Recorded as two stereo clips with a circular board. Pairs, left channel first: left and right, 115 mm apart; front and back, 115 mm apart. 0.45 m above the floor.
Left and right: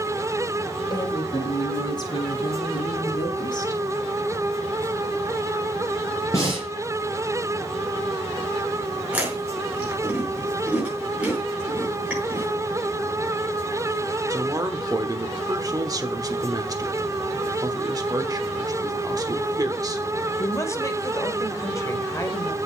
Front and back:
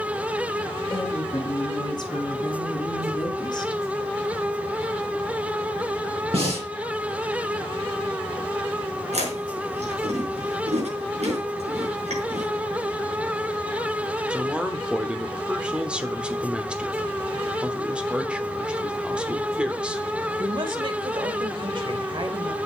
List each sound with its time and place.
0.9 s a woman speaking: 45° left, 3 m
6.3 s breathing: 150° left, 4 m
9.1 s chewing: 170° right, 6 m
14.3 s a man speaking: 105° right, 1.1 m
20.4 s a woman speaking: 145° left, 1.4 m